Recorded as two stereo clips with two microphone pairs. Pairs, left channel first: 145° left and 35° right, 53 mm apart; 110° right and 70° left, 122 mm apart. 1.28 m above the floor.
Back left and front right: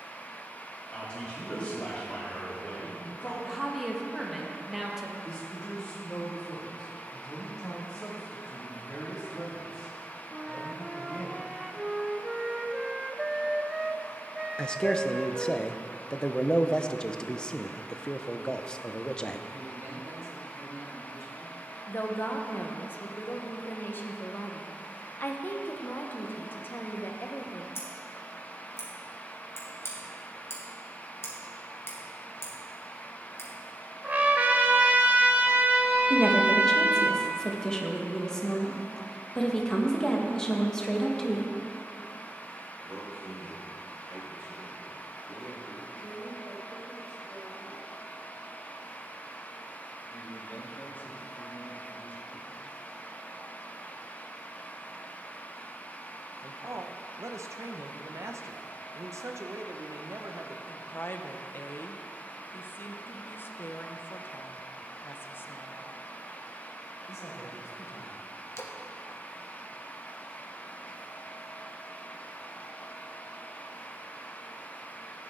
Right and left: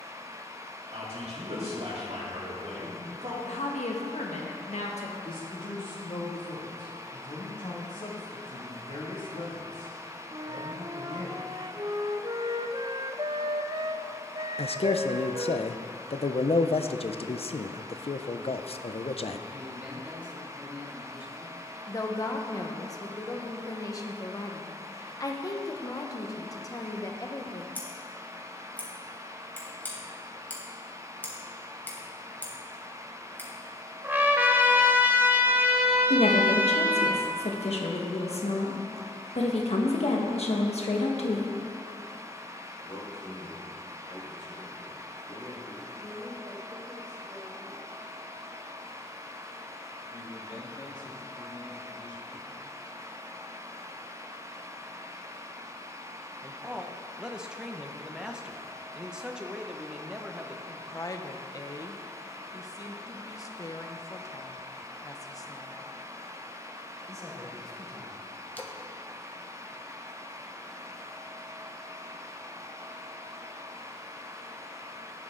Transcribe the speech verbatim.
I'll teach you to slash my hurdle blade. Frau Javier Herman now took this produce no results. Until you try to substitute various levels. I scarcely need say that there were no vestiges to be seen of the fearful gulfs over which I... Though God knows with little inclination for writing, I think it my duty to tell you that everything... You never get a chance, miss, said Fisher with a little smile. But if he comes again, I'll show him straight up to you. Paul, let us train him for the master, and in such a way that we may never have to deprive him, eh? He seemed to be sparing for time, as he smiled. He said that it's for time.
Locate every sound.
0.9 s a man speaking: 75° left, 3.5 m; by 3.4 s 95° left, 3 m
3.5 s a woman speaking: 120° right, 1.7 m
5.2 s a man speaking: 135° right, 2.5 m
10.3 s a flute: 45° left, 0.6 m
14.6 s a man speaking: 145° right, 0.6 m
19.5 s a man speaking: 15° right, 2.5 m
21.9 s a woman speaking: 170° right, 1.1 m
27.8 s scissors: 170° left, 2.5 m
34.0 s a trumpet: straight ahead, 1.0 m
36.1 s a woman speaking: 140° right, 1.5 m
42.8 s a man speaking: 70° right, 5 m
45.9 s a woman speaking: straight ahead, 3.5 m
50.1 s a man speaking: 165° right, 1.9 m
56.4 s a man speaking: 15° right, 0.9 m
60.7 s a woman speaking: 170° right, 0.8 m
67.1 s a man speaking: 130° left, 3 m
68.6 s a splash: 170° left, 1.0 m